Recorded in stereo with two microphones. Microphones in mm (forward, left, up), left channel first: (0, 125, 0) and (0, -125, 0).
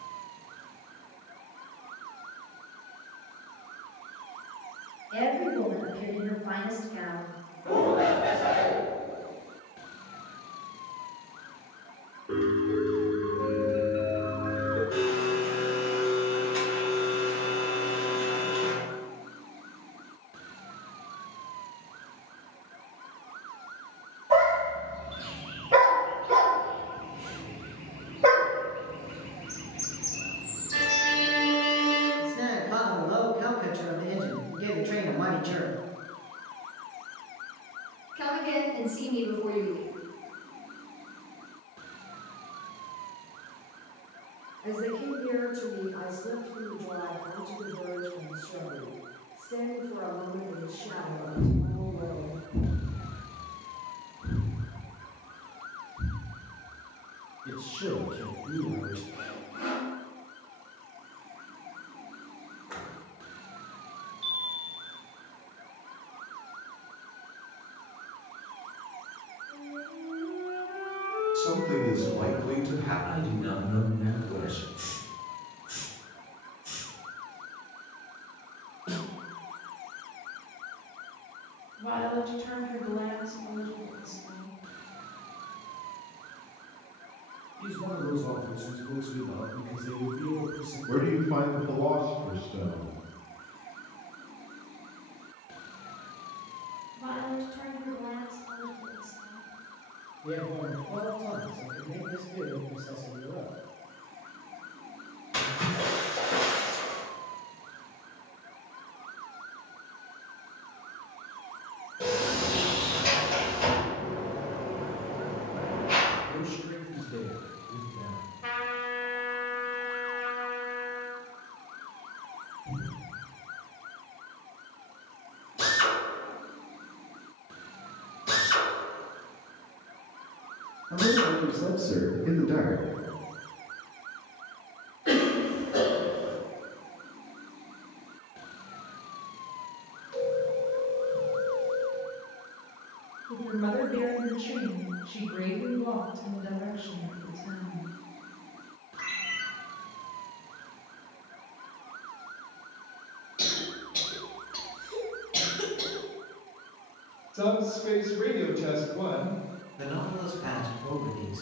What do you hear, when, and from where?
5.1 s a woman speaking: 75° left (ahead or behind), 1.7 m
7.7 s a shout: 45° left (ahead or behind), 0.9 m
12.3 s a piano: 45° right (ahead or behind), 0.9 m
14.9 s a blender: 55° left (ahead or behind), 0.6 m
24.3 s a dog barking: 25° right (ahead or behind), 0.8 m
30.7 s a violin: 65° left (ahead or behind), 1.1 m
32.2 s a man speaking: 60° right (ahead or behind), 0.6 m
38.1 s a woman speaking: 70° left (ahead or behind), 1.5 m
44.6 s a woman speaking: 35° left (ahead or behind), 0.9 m
51.4 s breathing: 75° left (ahead or behind), 0.8 m
57.5 s a man speaking: 5° left (ahead or behind), 0.9 m
59.1 s sawing: 65° left (ahead or behind), 1.3 m
62.7 s a splash: 5° right (ahead or behind), 0.7 m
64.2 s a chime: 50° left (ahead or behind), 0.7 m
69.5 s a flute: 25° right (ahead or behind), 1.3 m
71.3 s a man speaking: 65° left (ahead or behind), 1.7 m
73.0 s a man speaking: 65° left (ahead or behind), 1.6 m
74.8 s a hiss: 65° left (ahead or behind), 1.3 m
78.9 s a snare drum: 25° right (ahead or behind), 1.1 m
81.8 s a woman speaking: 45° left (ahead or behind), 1.0 m
87.6 s a man speaking: 50° left (ahead or behind), 1.2 m
90.9 s a man speaking: 30° right (ahead or behind), 0.6 m
97.0 s a woman speaking: 30° right (ahead or behind), 0.8 m
100.2 s a man speaking: 55° left (ahead or behind), 1.2 m
105.3 s a splash: 55° left (ahead or behind), 1.0 m
112.0 s a sliding door: 35° left (ahead or behind), 1.2 m
116.2 s a man speaking: 40° left (ahead or behind), 0.7 m
118.4 s a trumpet: 30° left (ahead or behind), 0.8 m
122.7 s a cupboard door: 45° left (ahead or behind), 1.8 m
125.6 s a drill: 50° left (ahead or behind), 2.0 m
130.9 s a man speaking: 70° right (ahead or behind), 0.9 m
135.1 s a cough: 50° left (ahead or behind), 1.9 m
140.1 s a phone ringing: 65° left (ahead or behind), 1.2 m
143.3 s a woman speaking: 50° left (ahead or behind), 0.6 m
149.0 s a ringtone: 50° left (ahead or behind), 1.8 m
153.4 s a cough: 35° left (ahead or behind), 0.8 m
157.3 s a woman speaking: 10° right (ahead or behind), 1.1 m
159.8 s a man speaking: 60° right (ahead or behind), 0.7 m